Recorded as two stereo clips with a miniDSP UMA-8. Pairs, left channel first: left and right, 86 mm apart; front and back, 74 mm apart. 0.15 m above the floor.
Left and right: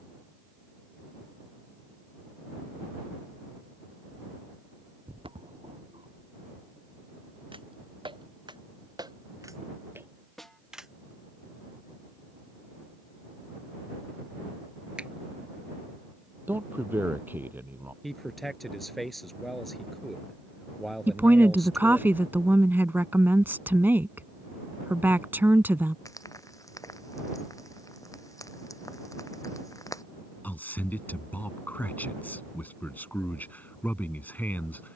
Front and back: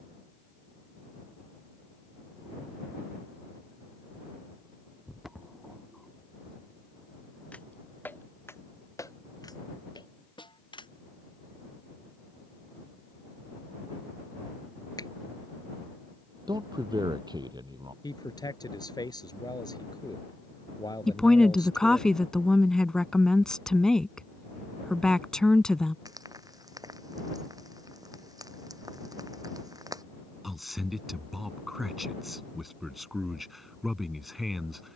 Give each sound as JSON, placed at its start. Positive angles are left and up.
{"t": 5.1, "sound": "footsteps", "azimuth_deg": -95}
{"t": 10.4, "sound": "a snare drum", "azimuth_deg": 5}
{"t": 15.0, "sound": "a finger snap", "azimuth_deg": -15}
{"t": 16.5, "sound": "a man speaking", "azimuth_deg": -155}
{"t": 18.0, "sound": "a man speaking", "azimuth_deg": 5}
{"t": 21.1, "sound": "a woman speaking", "azimuth_deg": -70}
{"t": 26.1, "sound": "frying", "azimuth_deg": 140}
{"t": 30.4, "sound": "a man speaking", "azimuth_deg": 95}